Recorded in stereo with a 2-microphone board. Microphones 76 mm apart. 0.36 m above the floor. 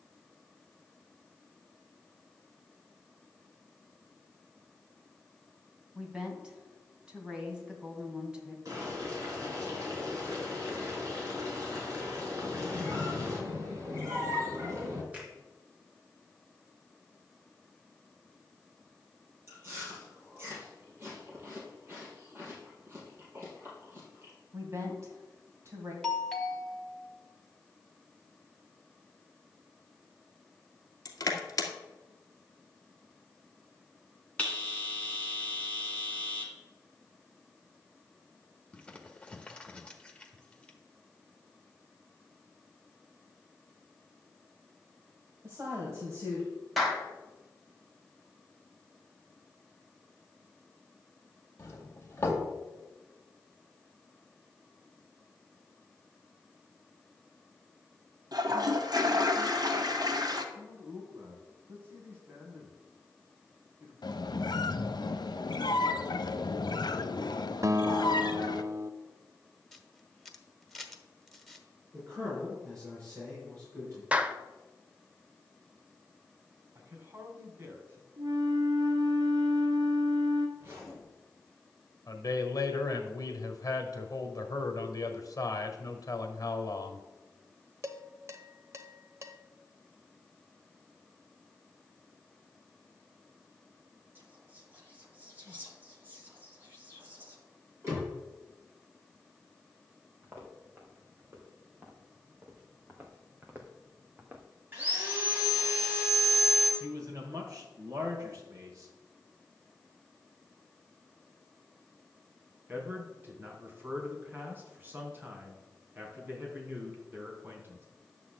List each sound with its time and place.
6.0 s a woman speaking: 10° right (ahead or behind), 2.5 m
8.7 s boiling: 45° right (ahead or behind), 4 m
12.4 s a squeak: 40° right (ahead or behind), 3 m
15.1 s a finger snap: 20° right (ahead or behind), 3.5 m
19.5 s chewing: 30° right (ahead or behind), 4.5 m
24.5 s a woman speaking: 40° right (ahead or behind), 2 m
26.0 s a doorbell: 5° left (ahead or behind), 1.7 m
31.1 s crushing: 50° left (ahead or behind), 1.7 m
34.4 s a bell: 15° left (ahead or behind), 2 m
38.7 s crumpling: 10° left (ahead or behind), 1.1 m
45.4 s a woman speaking: 35° right (ahead or behind), 2 m
46.8 s a clap: centre (ahead or behind), 2 m
51.6 s a doorbell: 30° left (ahead or behind), 2.5 m
58.3 s a toilet flushing: 60° right (ahead or behind), 1.2 m
60.5 s a man speaking: 30° right (ahead or behind), 3 m
64.0 s a squeak: 70° left (ahead or behind), 0.7 m
67.6 s a guitar: 45° right (ahead or behind), 0.5 m
69.7 s a camera shutter: centre (ahead or behind), 1.2 m
71.9 s a man speaking: 45° right (ahead or behind), 5.5 m
74.1 s a clap: 20° right (ahead or behind), 0.7 m
76.8 s a man speaking: 35° right (ahead or behind), 2.5 m
78.2 s a flute: 70° right (ahead or behind), 1.5 m
80.6 s a zipper: 35° right (ahead or behind), 4.5 m
82.1 s a man speaking: 45° left (ahead or behind), 1.4 m
87.8 s dishes clattering: 40° right (ahead or behind), 1.0 m
94.2 s whispering: 25° right (ahead or behind), 2.5 m
97.8 s a door slam: 35° right (ahead or behind), 4.5 m
100.2 s footsteps: 30° right (ahead or behind), 4 m; by 104.5 s 20° right (ahead or behind), 1.3 m
104.7 s sawing: 25° right (ahead or behind), 2.5 m
106.8 s a man speaking: 40° right (ahead or behind), 1.6 m
112.7 s a man speaking: 30° right (ahead or behind), 3 m